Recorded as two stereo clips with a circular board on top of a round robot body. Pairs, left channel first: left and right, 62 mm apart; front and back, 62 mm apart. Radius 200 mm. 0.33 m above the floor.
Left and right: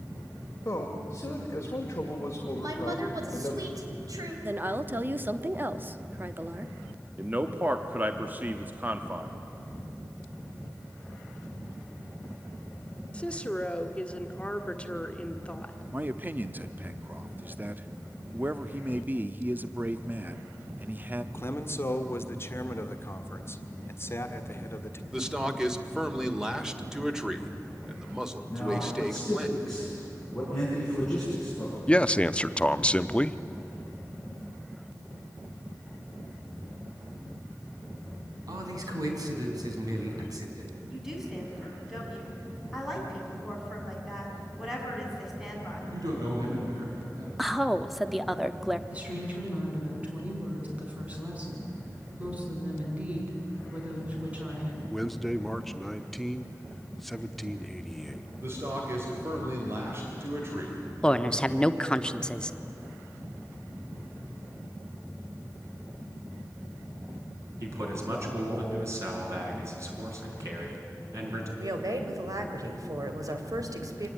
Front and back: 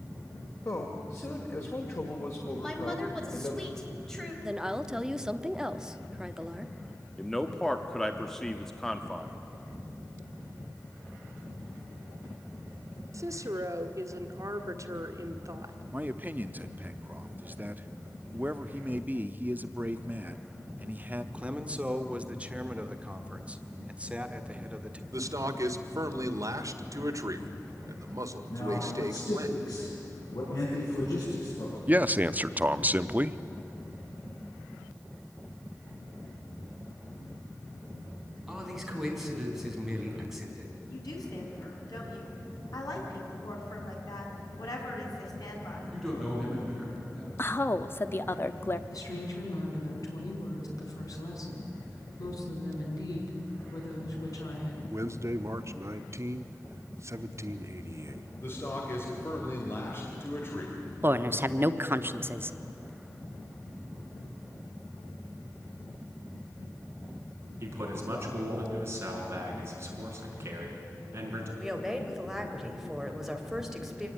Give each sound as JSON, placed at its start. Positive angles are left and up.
{"t": 0.7, "sound": "a man speaking", "azimuth_deg": 45, "distance_m": 2.0}
{"t": 2.6, "sound": "a woman speaking", "azimuth_deg": -80, "distance_m": 3.5}
{"t": 4.4, "sound": "a woman speaking", "azimuth_deg": -110, "distance_m": 1.3}
{"t": 7.2, "sound": "a man speaking", "azimuth_deg": -75, "distance_m": 1.6}
{"t": 13.1, "sound": "a woman speaking", "azimuth_deg": 160, "distance_m": 1.8}
{"t": 15.9, "sound": "a man speaking", "azimuth_deg": -135, "distance_m": 1.0}
{"t": 21.3, "sound": "a man speaking", "azimuth_deg": 115, "distance_m": 1.7}
{"t": 25.1, "sound": "a man speaking", "azimuth_deg": -170, "distance_m": 1.7}
{"t": 28.5, "sound": "a man speaking", "azimuth_deg": 5, "distance_m": 6.5}
{"t": 31.9, "sound": "a man speaking", "azimuth_deg": 145, "distance_m": 0.9}
{"t": 38.5, "sound": "a man speaking", "azimuth_deg": -95, "distance_m": 4.0}
{"t": 40.9, "sound": "a woman speaking", "azimuth_deg": -5, "distance_m": 5.5}
{"t": 45.9, "sound": "a man speaking", "azimuth_deg": -85, "distance_m": 6.5}
{"t": 47.4, "sound": "a woman speaking", "azimuth_deg": 0, "distance_m": 1.2}
{"t": 48.9, "sound": "a woman speaking", "azimuth_deg": -20, "distance_m": 5.5}
{"t": 54.9, "sound": "a man speaking", "azimuth_deg": 175, "distance_m": 1.1}
{"t": 58.4, "sound": "a man speaking", "azimuth_deg": -45, "distance_m": 3.0}
{"t": 61.0, "sound": "a woman speaking", "azimuth_deg": 160, "distance_m": 1.2}
{"t": 67.6, "sound": "a man speaking", "azimuth_deg": -130, "distance_m": 5.5}
{"t": 71.6, "sound": "a woman speaking", "azimuth_deg": -95, "distance_m": 3.0}